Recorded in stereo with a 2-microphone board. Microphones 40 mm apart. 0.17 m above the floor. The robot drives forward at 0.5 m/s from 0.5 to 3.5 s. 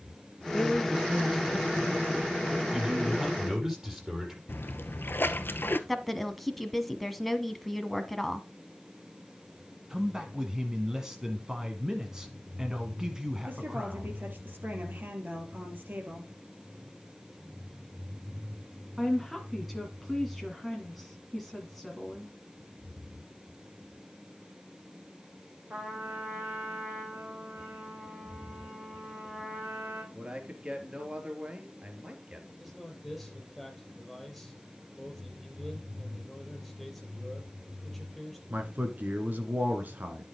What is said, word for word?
You do not notice discouragement. Except that it'll keep you busy. There's no need for you to work at all. Come back with him in less than five minutes, and I'll give you half Mister a crown. Mister Balderby fetched the spring of a handbell upon his table. I am happy to have pleased your highness, he said steadily. When I could get no other way, I might get it. Is not this in fact a device, both in England and the northern states of Europe, which appears to... My footgear was of walrus hide,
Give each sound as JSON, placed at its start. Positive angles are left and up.
{"t": 0.5, "sound": "a woman speaking", "side_deg": 5, "distance_m": 3.0}
{"t": 2.7, "sound": "a man speaking", "side_deg": -10, "distance_m": 6.0}
{"t": 4.5, "sound": "a splash", "side_deg": 65, "distance_m": 0.9}
{"t": 5.9, "sound": "a woman speaking", "side_deg": 0, "distance_m": 1.1}
{"t": 9.9, "sound": "a man speaking", "side_deg": -15, "distance_m": 1.1}
{"t": 13.5, "sound": "a woman speaking", "side_deg": -50, "distance_m": 3.0}
{"t": 19.0, "sound": "a woman speaking", "side_deg": -5, "distance_m": 1.6}
{"t": 25.7, "sound": "a trumpet", "side_deg": -50, "distance_m": 5.0}
{"t": 30.1, "sound": "a man speaking", "side_deg": -30, "distance_m": 2.5}
{"t": 32.6, "sound": "a man speaking", "side_deg": 0, "distance_m": 4.0}
{"t": 38.5, "sound": "a man speaking", "side_deg": -45, "distance_m": 1.8}